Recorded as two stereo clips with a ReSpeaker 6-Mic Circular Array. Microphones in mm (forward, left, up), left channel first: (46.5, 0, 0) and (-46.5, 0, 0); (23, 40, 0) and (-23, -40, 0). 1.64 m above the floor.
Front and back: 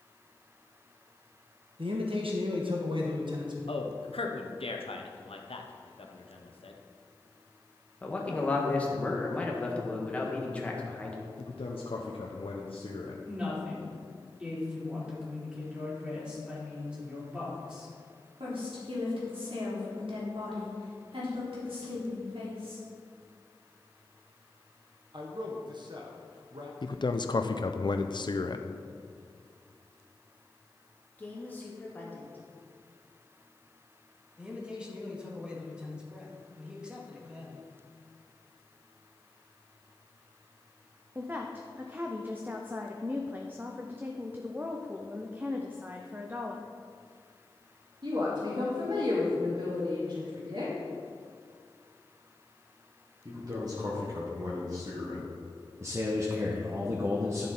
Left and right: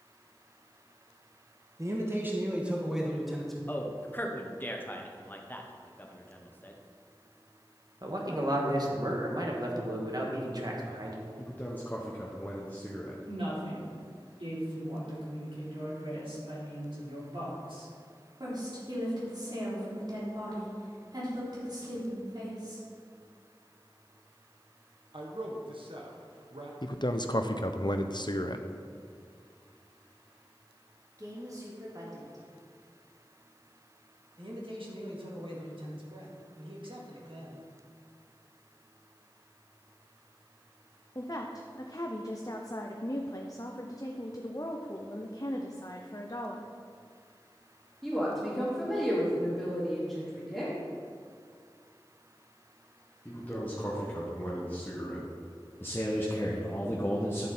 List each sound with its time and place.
1.8 s a man speaking: 170° right, 1.0 m; by 3.6 s 145° left, 1.7 m
3.7 s a man speaking: 10° right, 1.1 m
8.0 s a man speaking: 75° right, 1.6 m
11.4 s a man speaking: 10° right, 0.9 m
13.2 s a woman speaking: 100° right, 4 m
18.4 s a woman speaking: 160° right, 3.5 m
25.1 s a man speaking: 145° right, 1.1 m
26.8 s a man speaking: 30° left, 0.6 m
31.2 s a woman speaking: 70° right, 2 m
34.4 s a man speaking: 100° right, 2 m
41.1 s a woman speaking: 110° left, 0.6 m
48.0 s a woman speaking: 155° left, 3.5 m
53.2 s a man speaking: 135° left, 1.6 m
55.8 s a man speaking: 125° left, 1.0 m